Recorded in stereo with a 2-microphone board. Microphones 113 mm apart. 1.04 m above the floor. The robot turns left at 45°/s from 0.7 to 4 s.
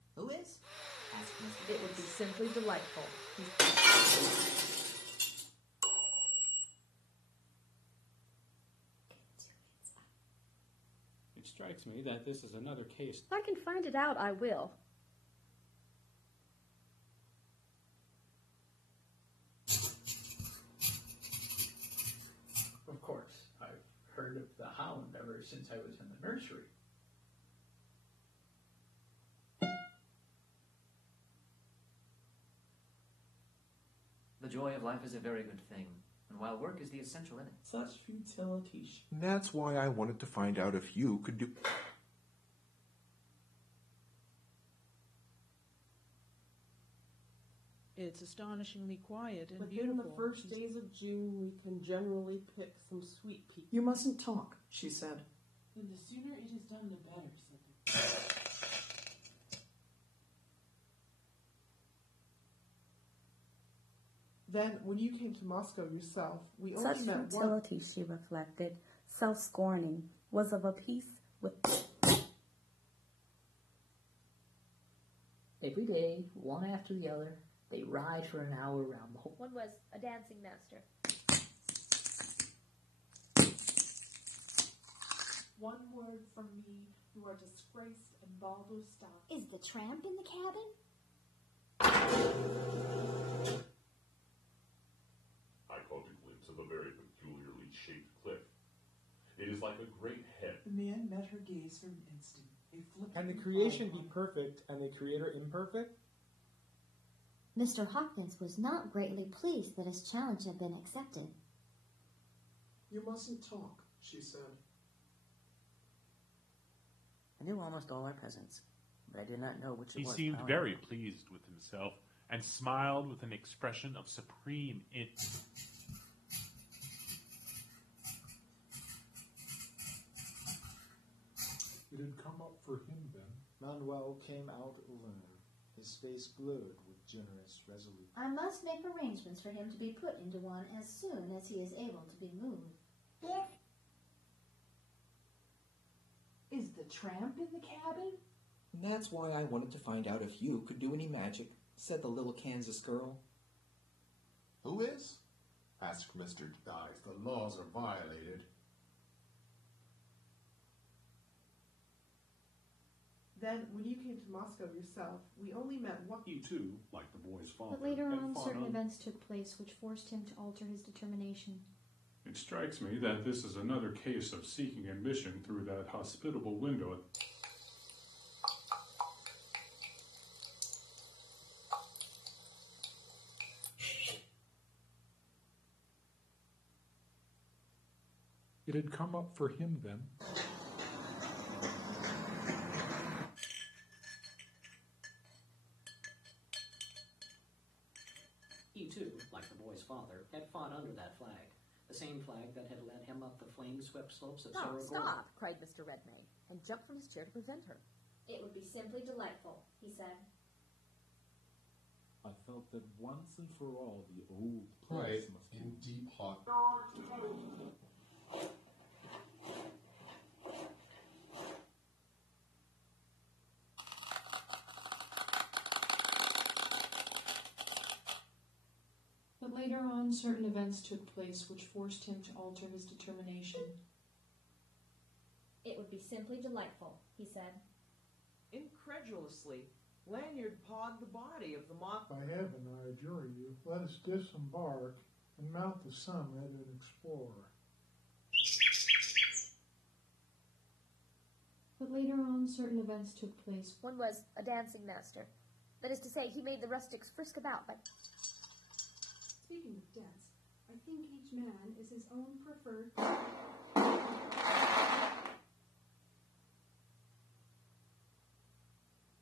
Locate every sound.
0.2 s a man speaking: 55° right, 1.5 m; by 2.1 s 115° right, 1.5 m
1.7 s a woman speaking: 155° right, 1.3 m; by 3.5 s 120° left, 1.3 m
3.6 s breaking glass: 10° right (ahead or behind), 1.3 m; by 5.5 s 25° right (ahead or behind), 1.3 m
5.8 s a chime: 30° right (ahead or behind), 0.6 m
9.1 s whispering: 55° right (ahead or behind), 1.4 m
11.4 s a man speaking: 80° left, 0.8 m
13.3 s a woman speaking: 20° left (ahead or behind), 0.6 m
19.7 s writing: 50° left (ahead or behind), 1.0 m
22.9 s a man speaking: 45° left (ahead or behind), 3 m
29.6 s a guitar: 20° left (ahead or behind), 1.0 m
34.4 s a man speaking: centre (ahead or behind), 1.9 m
37.6 s a woman speaking: 65° left (ahead or behind), 1.6 m
39.1 s a man speaking: 20° left (ahead or behind), 0.7 m
41.6 s a clap: 15° left (ahead or behind), 3 m
48.0 s a woman speaking: 5° left (ahead or behind), 0.6 m
49.6 s a woman speaking: 45° right (ahead or behind), 0.9 m
53.7 s a woman speaking: 15° right (ahead or behind), 1.3 m
55.8 s a woman speaking: 50° left (ahead or behind), 2.5 m
57.9 s a hiss: 20° left (ahead or behind), 0.6 m
64.5 s a woman speaking: 60° left (ahead or behind), 1.2 m
66.8 s a woman speaking: 25° right (ahead or behind), 0.6 m
71.6 s writing: 25° right (ahead or behind), 0.8 m
75.6 s a man speaking: 35° right (ahead or behind), 1.2 m
79.4 s a woman speaking: 10° left (ahead or behind), 0.6 m
81.0 s chewing: 30° right (ahead or behind), 0.6 m
85.6 s a woman speaking: 60° left (ahead or behind), 2.5 m
89.3 s a woman speaking: 50° left (ahead or behind), 0.9 m
91.8 s a drill: 75° left (ahead or behind), 2 m
95.7 s a man speaking: 50° left (ahead or behind), 4 m
100.7 s a woman speaking: 40° left (ahead or behind), 1.7 m
103.2 s a man speaking: 45° right (ahead or behind), 1.0 m
107.6 s a woman speaking: 40° right (ahead or behind), 1.0 m
112.9 s a woman speaking: 35° left (ahead or behind), 3 m
117.4 s a man speaking: 35° left (ahead or behind), 0.7 m
120.0 s a man speaking: 10° right (ahead or behind), 0.7 m
125.2 s writing: 30° left (ahead or behind), 3.5 m
131.9 s a man speaking: 35° left (ahead or behind), 2.5 m
133.6 s a man speaking: 40° left (ahead or behind), 1.2 m
138.2 s a woman speaking: 40° left (ahead or behind), 2.5 m
143.2 s a child speaking: 15° left (ahead or behind), 0.5 m
146.5 s a woman speaking: 40° left (ahead or behind), 1.6 m
148.7 s a man speaking: 65° left (ahead or behind), 1.0 m
154.6 s a man speaking: 50° left (ahead or behind), 1.3 m
156.7 s a man speaking: 45° left (ahead or behind), 1.9 m
163.4 s a woman speaking: 25° left (ahead or behind), 1.9 m
166.3 s a man speaking: 20° right (ahead or behind), 1.6 m
167.7 s a woman speaking: 5° left (ahead or behind), 0.9 m
172.2 s a man speaking: 5° right (ahead or behind), 1.9 m
177.1 s dripping: 45° right (ahead or behind), 0.8 m
183.8 s cutlery clinking: 70° left (ahead or behind), 3 m
188.7 s a man speaking: centre (ahead or behind), 1.0 m
190.2 s footsteps: 40° right (ahead or behind), 2 m; by 193.3 s 15° right (ahead or behind), 1.0 m
193.4 s a clink: 5° left (ahead or behind), 1.0 m
198.8 s a man speaking: 10° right (ahead or behind), 2 m
204.5 s a woman speaking: 35° left (ahead or behind), 0.6 m
208.3 s a woman speaking: 40° left (ahead or behind), 3 m
212.2 s a man speaking: 70° left (ahead or behind), 0.9 m
214.9 s a man speaking: 50° left (ahead or behind), 4 m
216.5 s a sliding door: 85° right, 0.7 m
217.8 s a drawer: 65° left (ahead or behind), 1.9 m
223.8 s a squeak: 50° right (ahead or behind), 0.5 m
229.4 s a woman speaking: 70° left (ahead or behind), 2 m
233.5 s a cowbell: 50° left (ahead or behind), 4 m
235.7 s a woman speaking: 60° right (ahead or behind), 1.1 m
238.5 s a woman speaking: 5° left (ahead or behind), 1.3 m
242.1 s a man speaking: 40° left (ahead or behind), 1.6 m
248.3 s a bird: 5° left (ahead or behind), 1.6 m
251.8 s a woman speaking: 50° right (ahead or behind), 1.1 m
253.8 s a woman speaking: 30° right (ahead or behind), 0.5 m
257.9 s cutlery clinking: 55° left (ahead or behind), 0.5 m
259.4 s a woman speaking: 40° right (ahead or behind), 2 m
263.0 s a pop: 40° right (ahead or behind), 1.3 m